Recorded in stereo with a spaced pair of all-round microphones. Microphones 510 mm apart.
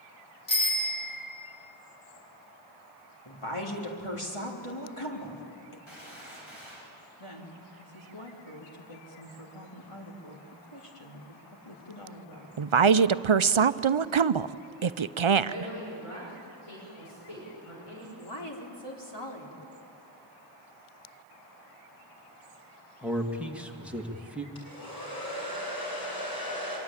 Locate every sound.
0.5 s a bicycle bell: 75° left (ahead or behind), 4.5 m
3.2 s a woman speaking: 75° left (ahead or behind), 3.5 m
5.9 s a gunshot: 60° left (ahead or behind), 7 m
7.2 s a woman speaking: 85° left, 3.5 m
12.6 s a woman speaking: 70° right (ahead or behind), 0.6 m
15.4 s a woman speaking: 90° left, 6.5 m
18.2 s a woman speaking: 55° left (ahead or behind), 4 m
23.0 s a man speaking: centre (ahead or behind), 2 m
24.6 s a hair dryer: 45° left (ahead or behind), 7.5 m